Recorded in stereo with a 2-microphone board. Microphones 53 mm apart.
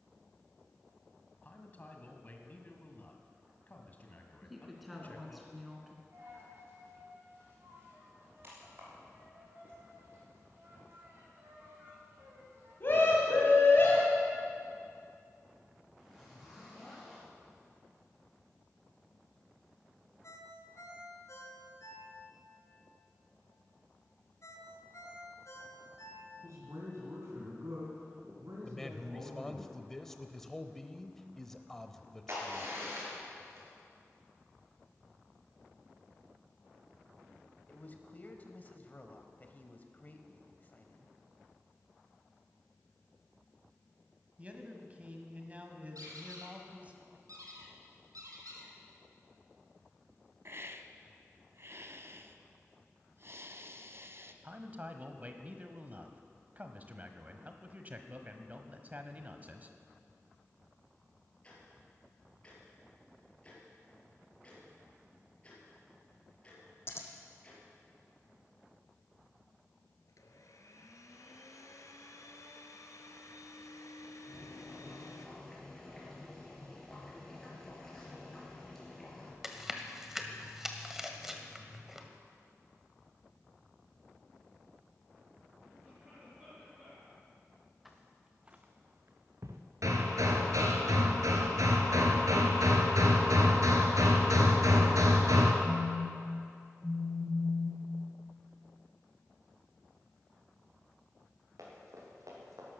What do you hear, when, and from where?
1.4 s a man speaking: 30° left (ahead or behind), 2 m
4.4 s a woman speaking: centre (ahead or behind), 3 m
6.1 s a dropped coin: 45° right (ahead or behind), 6.5 m
12.8 s a scream: 45° left (ahead or behind), 2 m
16.0 s a zipper: 5° left (ahead or behind), 6.5 m
20.2 s a ringtone: 65° left (ahead or behind), 3.5 m
26.4 s a man speaking: 60° right (ahead or behind), 3.5 m
28.6 s a man speaking: 5° left (ahead or behind), 0.9 m
32.3 s a crack: 50° right (ahead or behind), 4.5 m
37.7 s a man speaking: 30° left (ahead or behind), 1.5 m
44.4 s a man speaking: 25° right (ahead or behind), 1.9 m
46.0 s a squeak: 80° right, 2.5 m
50.5 s a hiss: 55° right (ahead or behind), 0.9 m
54.4 s a man speaking: 30° right (ahead or behind), 1.3 m
61.4 s ticking: 20° left (ahead or behind), 5.5 m
66.9 s scissors: 50° left (ahead or behind), 2.5 m
70.1 s a blender: 85° left, 1.6 m
74.3 s boiling: 5° left (ahead or behind), 4.5 m
79.4 s chewing: 5° right (ahead or behind), 1.4 m
85.8 s a cough: 25° right (ahead or behind), 5.5 m
87.8 s footsteps: centre (ahead or behind), 2 m; by 89.6 s 70° right (ahead or behind), 1.6 m
89.8 s hammering: 80° right, 2.0 m
95.6 s a phone buzzing: 10° left (ahead or behind), 4 m
101.6 s running footsteps: 75° right (ahead or behind), 6 m; by 102.7 s 80° right, 5.5 m